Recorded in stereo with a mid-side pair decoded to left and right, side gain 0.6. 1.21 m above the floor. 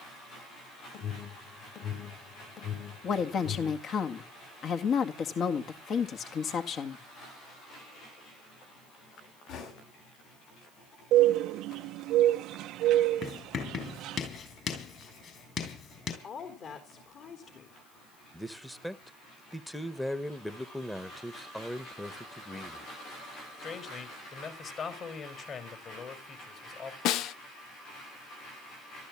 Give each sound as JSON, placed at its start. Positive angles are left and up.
{"t": 0.9, "sound": "an alarm", "azimuth_deg": 50, "distance_m": 6.0}
{"t": 3.0, "sound": "a woman speaking", "azimuth_deg": 45, "distance_m": 1.9}
{"t": 9.5, "sound": "knocking", "azimuth_deg": 65, "distance_m": 8.0}
{"t": 11.1, "sound": "a bird", "azimuth_deg": -65, "distance_m": 0.8}
{"t": 13.2, "sound": "writing", "azimuth_deg": 45, "distance_m": 6.5}
{"t": 16.2, "sound": "a woman speaking", "azimuth_deg": 50, "distance_m": 4.0}
{"t": 18.3, "sound": "a man speaking", "azimuth_deg": 5, "distance_m": 1.4}
{"t": 23.6, "sound": "a man speaking", "azimuth_deg": 40, "distance_m": 4.0}
{"t": 27.1, "sound": "a snare drum", "azimuth_deg": 65, "distance_m": 0.7}